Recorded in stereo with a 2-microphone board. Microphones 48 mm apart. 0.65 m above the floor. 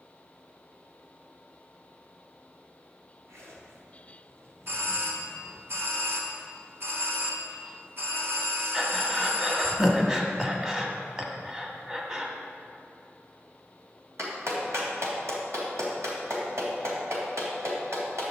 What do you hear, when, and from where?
3.3 s a zipper: 85° right, 3 m
4.7 s a doorbell: 55° right (ahead or behind), 1.9 m
8.7 s breathing: 20° right (ahead or behind), 1.5 m
14.2 s a clap: 80° right, 3 m